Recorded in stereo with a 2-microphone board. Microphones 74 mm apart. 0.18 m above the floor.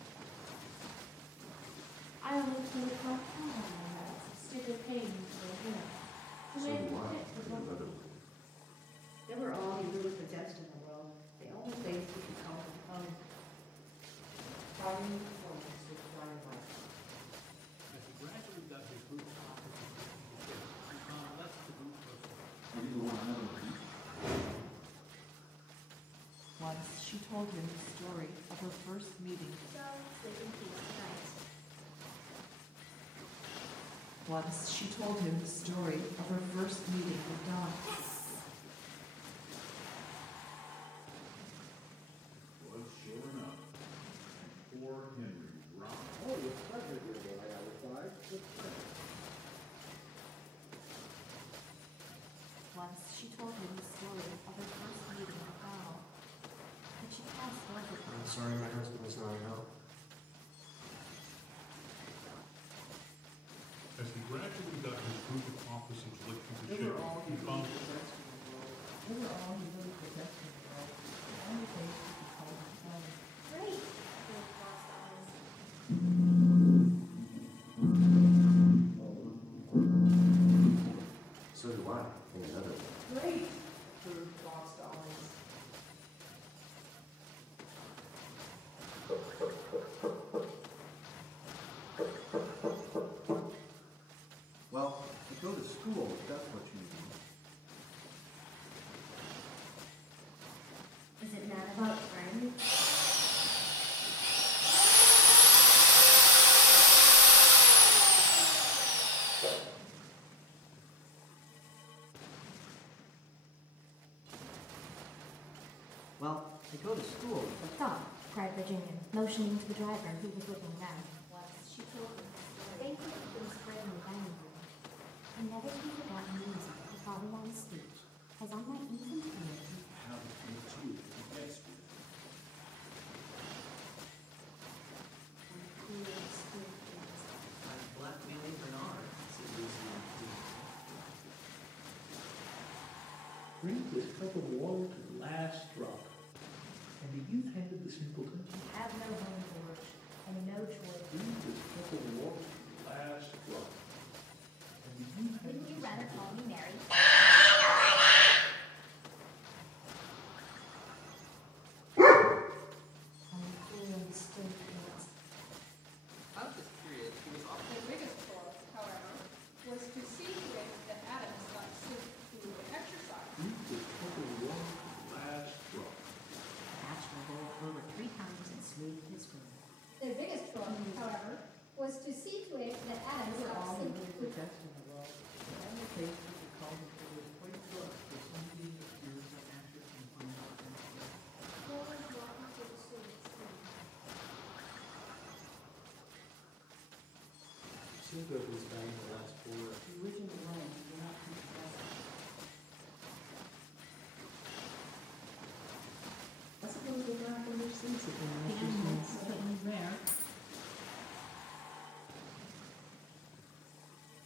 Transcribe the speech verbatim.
I almost feel like it's a stupid pain here. So do I. Another way. They were all you really possessed in the world. The only place we could call them home. Following the focus of flying life. As he gradually got his roots off of his ship, he found less to do for himself. Maybe we'll want another one. Once she told him the story of her first meeting. So sleep in peace tonight. Once she told him the story of her first meeting with Dawn. Was sure enough. Poor Henry dropped. Oh, your pleasure, dear boy, I replied. Good friend. Once she told him the story of her first meeting with Dawn. But she passed over. I'm sorry, my husband is not out. As he gradually got his group of officers licked to the ship, he found... They were all he really possessed in the world. The only place he could call his home. Great! Good crossed eyes. So do I, in another way. Great! Good crossed eyes. Well, to go to school, if that's what you need. Is it not about friends? Well, to go to school. Stop, cried Virginia, motioning to the driver who was looking around. Once she told him the story. Thank you for this friendly dining room. And never to be forgotten music to follow on stage, as on my infant community. How to feel too, yes. I'm blackmailing Bernard, said Lucy. Drink this cup of water to the last drop. And the youth handed the simpleton. You have no home, George, and no choice. Drink this cup of water to the last drop. Wouldn't you rather call me Mary? I'm feeling distinct feelings. I was just curious who was off. The biggest chore, however, was to see to it that Adams got suited to exercise. You could cover one last drop. The bachelor rolled over three times and smoothed his room. The biggest chore, however, was to see to it that Adams got suited to the only place we could call him for was quite drugs for somebody that appears to actress and find out themselves. Forward walking to the students. Cinco was banging the last four. The original lines do not confess. I suppose we're not going to see something like this. Certainly rare.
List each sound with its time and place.
2.2 s a woman speaking: 10° right (ahead or behind), 1.1 m; by 7.6 s 70° right (ahead or behind), 4 m
6.6 s a man speaking: 45° right (ahead or behind), 2.5 m
9.3 s a woman speaking: 15° right (ahead or behind), 3.5 m
14.8 s a woman speaking: 60° right (ahead or behind), 3.5 m
17.9 s a man speaking: 30° right (ahead or behind), 1.6 m
22.7 s a man speaking: 60° right (ahead or behind), 4 m
24.1 s a whoosh: 20° right (ahead or behind), 4 m
26.6 s a woman speaking: 15° left (ahead or behind), 1.0 m
29.7 s a woman speaking: 20° left (ahead or behind), 3 m
34.3 s a woman speaking: 25° right (ahead or behind), 3 m
37.8 s a woman speaking: 40° right (ahead or behind), 1.3 m
42.4 s a man speaking: 60° right (ahead or behind), 3 m
46.2 s a man speaking: 35° right (ahead or behind), 4 m
52.7 s a woman speaking: 25° right (ahead or behind), 1.1 m
58.1 s a man speaking: 15° right (ahead or behind), 1.1 m
64.0 s a man speaking: centre (ahead or behind), 1.8 m
66.7 s a woman speaking: 40° left (ahead or behind), 2.5 m
69.0 s a woman speaking: 15° right (ahead or behind), 4 m
73.5 s a woman speaking: 50° left (ahead or behind), 2.5 m
75.9 s a phone buzzing: 80° left, 1.1 m
81.5 s a man speaking: 55° right (ahead or behind), 2.5 m
83.1 s a woman speaking: 30° right (ahead or behind), 4 m
89.1 s knocking: 35° right (ahead or behind), 2.5 m
94.7 s a man speaking: 50° right (ahead or behind), 1.5 m
101.2 s a woman speaking: 30° right (ahead or behind), 1.8 m
102.6 s a drill: 30° right (ahead or behind), 3.5 m
109.4 s a whoosh: 65° right (ahead or behind), 3.5 m
116.2 s a man speaking: 10° left (ahead or behind), 1.2 m
117.8 s a woman speaking: 25° right (ahead or behind), 1.2 m
121.3 s a woman speaking: 10° right (ahead or behind), 3 m
122.7 s a woman speaking: 50° left (ahead or behind), 1.7 m
125.4 s a woman speaking: 30° left (ahead or behind), 1.1 m
129.9 s a man speaking: 5° left (ahead or behind), 2.5 m
135.5 s a woman speaking: 15° right (ahead or behind), 1.7 m
137.7 s a man speaking: 30° right (ahead or behind), 2.5 m
143.6 s a man speaking: 30° right (ahead or behind), 3 m
148.5 s a woman speaking: 15° left (ahead or behind), 1.3 m
151.1 s a man speaking: 40° right (ahead or behind), 4 m
155.4 s a woman speaking: 25° left (ahead or behind), 1.3 m
156.9 s a shout: 20° left (ahead or behind), 1.1 m
162.0 s a dog barking: 60° right (ahead or behind), 1.1 m
163.3 s a woman speaking: 10° left (ahead or behind), 3 m
166.3 s a man speaking: 10° right (ahead or behind), 1.4 m
167.7 s a woman speaking: 15° right (ahead or behind), 3.5 m
173.4 s a man speaking: 40° left (ahead or behind), 1.3 m
176.7 s a woman speaking: 15° right (ahead or behind), 1.3 m
180.0 s a woman speaking: 65° right (ahead or behind), 3.5 m
183.3 s a woman speaking: 20° right (ahead or behind), 2.5 m
187.0 s a man speaking: 20° left (ahead or behind), 1.7 m
191.7 s a woman speaking: 45° right (ahead or behind), 2.5 m
198.0 s a man speaking: 50° left (ahead or behind), 3 m
199.9 s a woman speaking: 35° right (ahead or behind), 2 m
206.6 s a woman speaking: 70° right (ahead or behind), 4 m
208.5 s a woman speaking: 50° left (ahead or behind), 2.5 m
210.1 s a dropped coin: 70° left (ahead or behind), 0.7 m